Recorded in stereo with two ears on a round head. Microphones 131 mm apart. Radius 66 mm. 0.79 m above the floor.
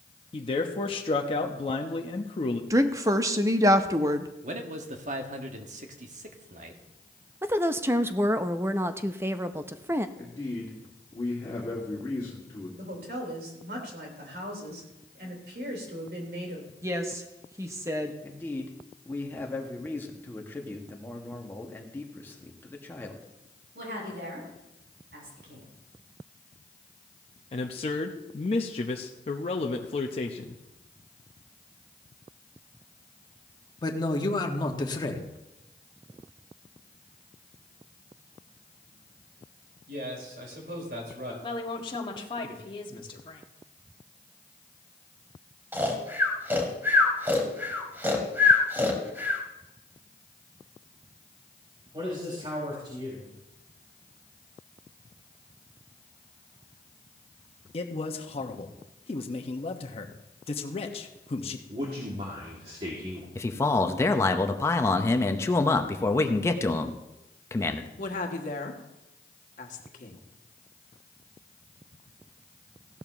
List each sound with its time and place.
0.3 s a man speaking: 35° left (ahead or behind), 0.8 m
2.7 s a woman speaking: 20° right (ahead or behind), 0.8 m
4.4 s a man speaking: 55° right (ahead or behind), 1.4 m
7.4 s a woman speaking: 15° right (ahead or behind), 0.6 m
10.2 s a man speaking: 20° left (ahead or behind), 1.9 m
12.8 s a woman speaking: 75° right (ahead or behind), 3.5 m
16.8 s a woman speaking: 20° right (ahead or behind), 1.2 m
18.2 s a man speaking: 15° left (ahead or behind), 1.5 m
23.8 s a woman speaking: 80° right, 7.5 m
27.5 s a man speaking: 40° left (ahead or behind), 0.7 m
33.8 s a man speaking: 30° left (ahead or behind), 1.4 m
39.9 s a man speaking: 65° right (ahead or behind), 4 m
41.4 s a woman speaking: 30° left (ahead or behind), 1.6 m
45.7 s snoring: 15° right (ahead or behind), 2 m
51.9 s a man speaking: 30° right (ahead or behind), 4.5 m
57.7 s a man speaking: 40° left (ahead or behind), 1.2 m
61.7 s a man speaking: 40° right (ahead or behind), 2.0 m
63.4 s a man speaking: 20° left (ahead or behind), 0.8 m
68.0 s a woman speaking: 55° left (ahead or behind), 1.7 m